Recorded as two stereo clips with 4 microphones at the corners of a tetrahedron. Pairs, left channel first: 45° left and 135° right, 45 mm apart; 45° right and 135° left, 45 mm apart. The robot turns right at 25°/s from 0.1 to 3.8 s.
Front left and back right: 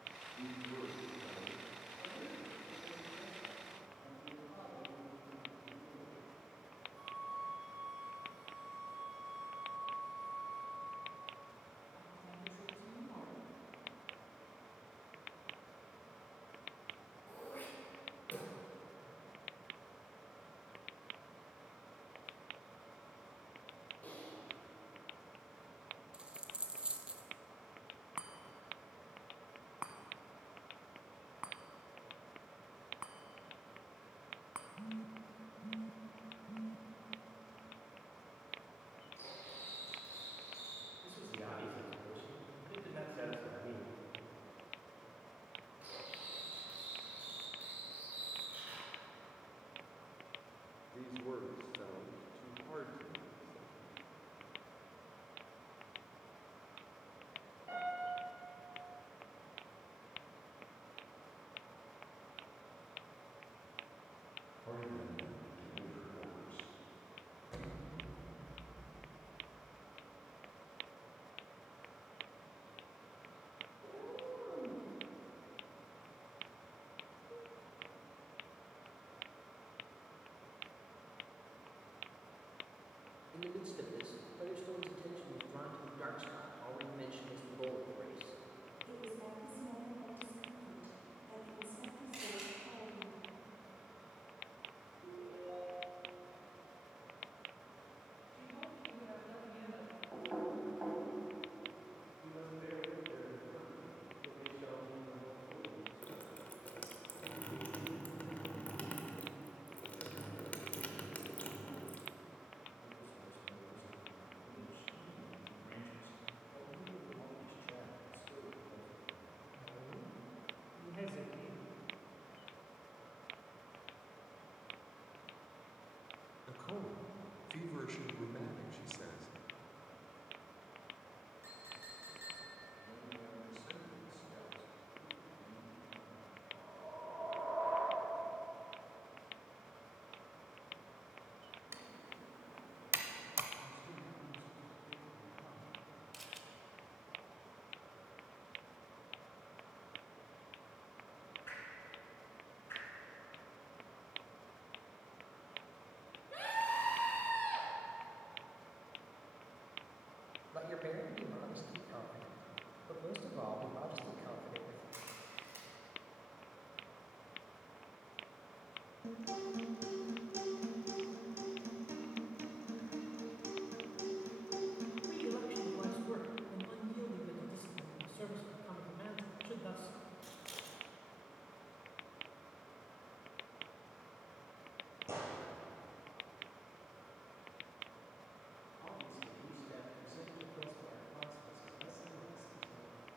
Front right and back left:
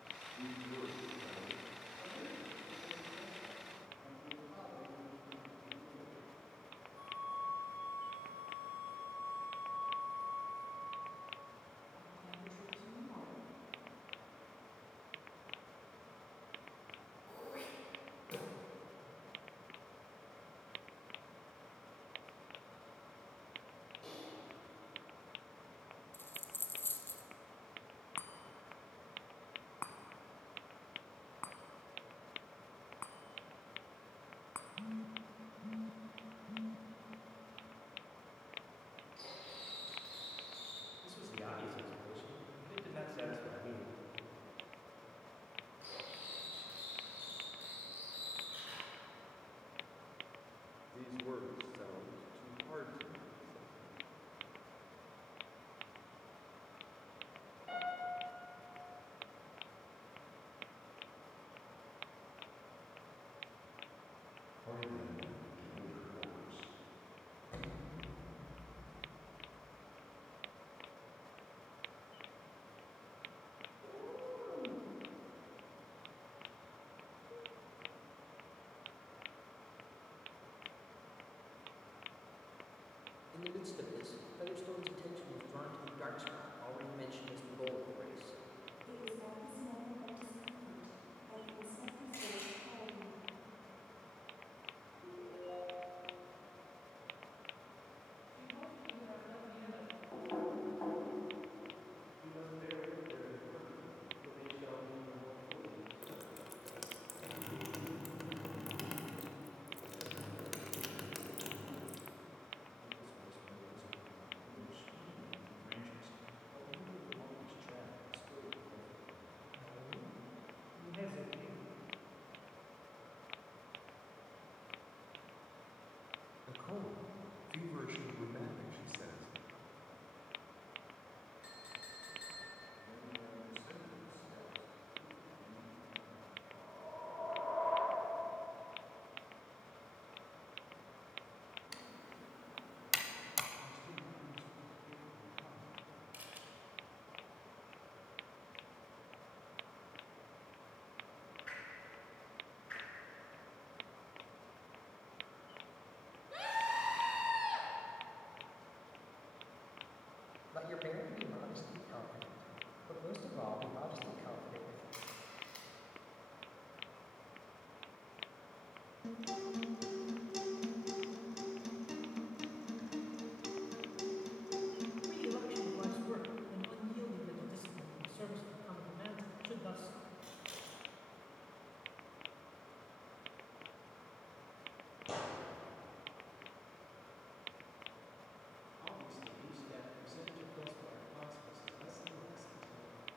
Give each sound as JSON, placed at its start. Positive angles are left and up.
{"t": 0.3, "sound": "a man speaking", "azimuth_deg": -95, "distance_m": 3.5}
{"t": 2.0, "sound": "a man speaking", "azimuth_deg": 0, "distance_m": 3.5}
{"t": 6.9, "sound": "a flute", "azimuth_deg": 145, "distance_m": 0.9}
{"t": 11.9, "sound": "a woman speaking", "azimuth_deg": 20, "distance_m": 2.5}
{"t": 17.3, "sound": "throat clearing", "azimuth_deg": 10, "distance_m": 1.9}
{"t": 24.0, "sound": "typing on a keyboard", "azimuth_deg": 25, "distance_m": 1.5}
{"t": 26.1, "sound": "a dropped coin", "azimuth_deg": -70, "distance_m": 0.7}
{"t": 28.2, "sound": "a chime", "azimuth_deg": -70, "distance_m": 0.5}
{"t": 34.8, "sound": "a phone buzzing", "azimuth_deg": 25, "distance_m": 0.5}
{"t": 39.2, "sound": "cutlery clinking", "azimuth_deg": 25, "distance_m": 4.0}
{"t": 41.0, "sound": "a man speaking", "azimuth_deg": -140, "distance_m": 2.0}
{"t": 45.8, "sound": "cutlery clinking", "azimuth_deg": 175, "distance_m": 3.0}
{"t": 50.9, "sound": "a man speaking", "azimuth_deg": 15, "distance_m": 0.9}
{"t": 57.7, "sound": "a piano", "azimuth_deg": -140, "distance_m": 2.0}
{"t": 64.7, "sound": "a man speaking", "azimuth_deg": 10, "distance_m": 1.5}
{"t": 67.5, "sound": "an explosion", "azimuth_deg": -50, "distance_m": 1.3}
{"t": 73.8, "sound": "a cat meowing", "azimuth_deg": 175, "distance_m": 3.5}
{"t": 77.3, "sound": "a cowbell", "azimuth_deg": -15, "distance_m": 1.7}
{"t": 83.3, "sound": "a man speaking", "azimuth_deg": -140, "distance_m": 1.1}
{"t": 88.9, "sound": "a woman speaking", "azimuth_deg": -175, "distance_m": 3.0}
{"t": 92.1, "sound": "a camera shutter", "azimuth_deg": -60, "distance_m": 3.0}
{"t": 95.0, "sound": "a ringtone", "azimuth_deg": -140, "distance_m": 3.0}
{"t": 98.3, "sound": "a woman speaking", "azimuth_deg": -25, "distance_m": 3.5}
{"t": 100.1, "sound": "knocking", "azimuth_deg": -70, "distance_m": 1.8}
{"t": 102.2, "sound": "a man speaking", "azimuth_deg": -175, "distance_m": 2.5}
{"t": 106.0, "sound": "dripping", "azimuth_deg": 40, "distance_m": 0.7}
{"t": 112.8, "sound": "a man speaking", "azimuth_deg": 55, "distance_m": 2.0}
{"t": 119.5, "sound": "a woman speaking", "azimuth_deg": 110, "distance_m": 1.2}
{"t": 126.5, "sound": "a man speaking", "azimuth_deg": 120, "distance_m": 1.0}
{"t": 131.4, "sound": "a clink", "azimuth_deg": -165, "distance_m": 3.0}
{"t": 132.8, "sound": "a man speaking", "azimuth_deg": -40, "distance_m": 2.5}
{"t": 136.5, "sound": "a whoosh", "azimuth_deg": -140, "distance_m": 3.5}
{"t": 141.7, "sound": "typing on a keyboard", "azimuth_deg": -140, "distance_m": 0.6}
{"t": 143.6, "sound": "a man speaking", "azimuth_deg": -160, "distance_m": 1.9}
{"t": 146.1, "sound": "a camera shutter", "azimuth_deg": 130, "distance_m": 0.9}
{"t": 151.5, "sound": "a whoosh", "azimuth_deg": 20, "distance_m": 2.5}
{"t": 156.3, "sound": "a scream", "azimuth_deg": 70, "distance_m": 1.8}
{"t": 160.5, "sound": "a man speaking", "azimuth_deg": -95, "distance_m": 1.3}
{"t": 164.9, "sound": "a camera shutter", "azimuth_deg": -110, "distance_m": 1.7}
{"t": 169.0, "sound": "a guitar", "azimuth_deg": -150, "distance_m": 0.9}
{"t": 175.1, "sound": "a man speaking", "azimuth_deg": 5, "distance_m": 1.1}
{"t": 180.2, "sound": "scissors", "azimuth_deg": 125, "distance_m": 1.2}
{"t": 185.1, "sound": "a gunshot", "azimuth_deg": -145, "distance_m": 2.5}
{"t": 188.8, "sound": "a man speaking", "azimuth_deg": 50, "distance_m": 2.5}